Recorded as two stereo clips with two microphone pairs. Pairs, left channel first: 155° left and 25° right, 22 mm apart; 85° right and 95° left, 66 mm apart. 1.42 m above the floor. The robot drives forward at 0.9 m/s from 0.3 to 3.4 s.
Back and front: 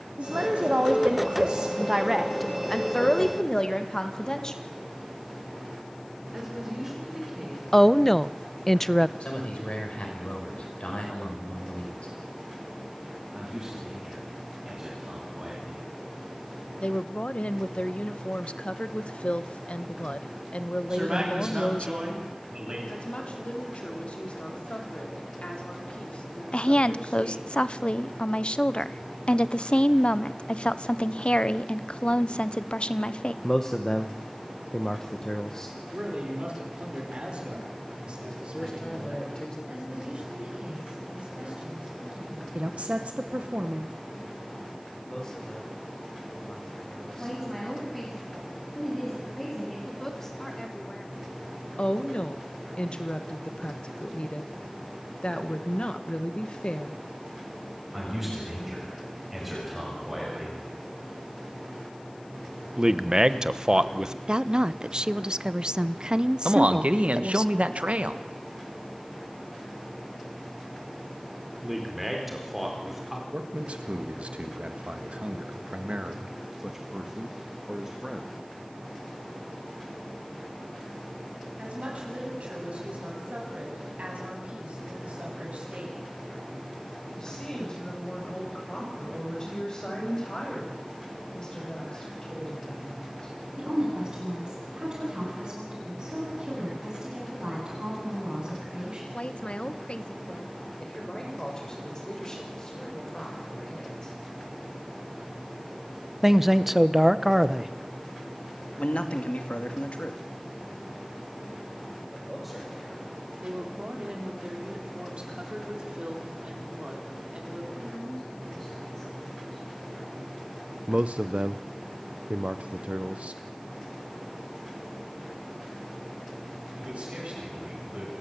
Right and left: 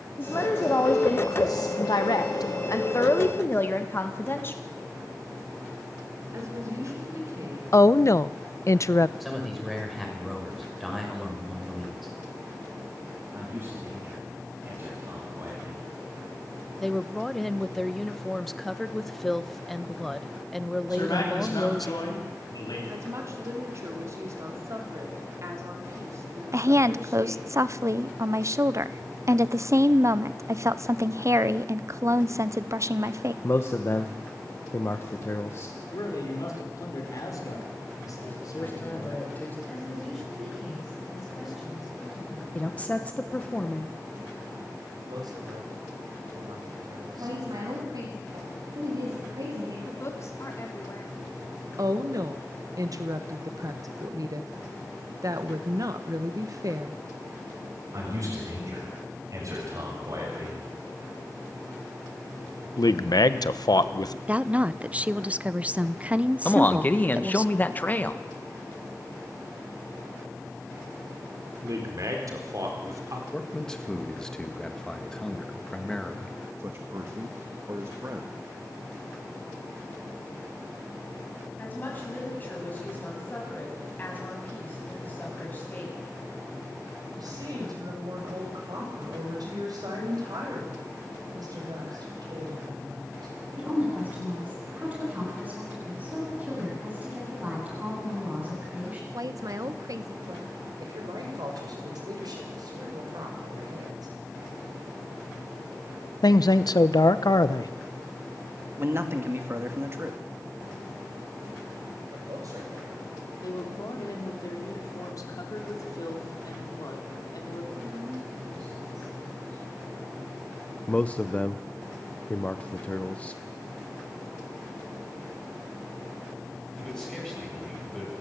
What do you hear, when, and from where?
0.2 s a woman speaking: 30° right, 1.8 m; by 4.6 s 145° right, 1.6 m
6.3 s a woman speaking: 50° left, 5.5 m
7.7 s a woman speaking: 130° right, 0.7 m
9.2 s a man speaking: straight behind, 6 m
13.3 s a man speaking: 40° left, 3.5 m
16.8 s a woman speaking: 175° right, 1.0 m
20.9 s a man speaking: 70° right, 8.5 m
22.9 s a woman speaking: 135° left, 4.5 m
26.5 s a woman speaking: 135° left, 0.8 m
33.4 s a man speaking: 140° right, 1.3 m
35.9 s a man speaking: 55° right, 5.5 m
38.2 s a man speaking: 150° right, 5.5 m
39.7 s a woman speaking: 10° left, 7.5 m
42.5 s a woman speaking: 15° right, 1.4 m
45.1 s a man speaking: 100° left, 4.5 m
47.2 s a woman speaking: 75° left, 8.5 m
49.9 s a woman speaking: 130° right, 4 m
51.8 s a woman speaking: 125° left, 1.4 m
57.9 s a man speaking: 60° left, 7 m
62.8 s a man speaking: 80° right, 1.0 m
64.3 s a woman speaking: 30° left, 0.6 m
66.5 s a man speaking: 25° right, 1.4 m
71.6 s a man speaking: 60° left, 4.5 m
73.3 s a man speaking: 5° right, 1.7 m
76.6 s a man speaking: 50° left, 1.6 m
81.6 s a woman speaking: 25° right, 8.5 m
87.1 s a woman speaking: 105° left, 9 m
93.6 s a woman speaking: 25° left, 8 m
99.1 s a woman speaking: 125° left, 1.4 m
100.8 s a man speaking: 100° left, 7 m
106.2 s a man speaking: 100° right, 0.9 m
108.8 s a man speaking: 145° left, 2 m
112.1 s a man speaking: 65° left, 8.5 m
113.4 s a woman speaking: 60° right, 4 m
117.7 s a woman speaking: 100° left, 8.5 m
120.9 s a man speaking: 15° right, 0.5 m
126.7 s a man speaking: 10° right, 9 m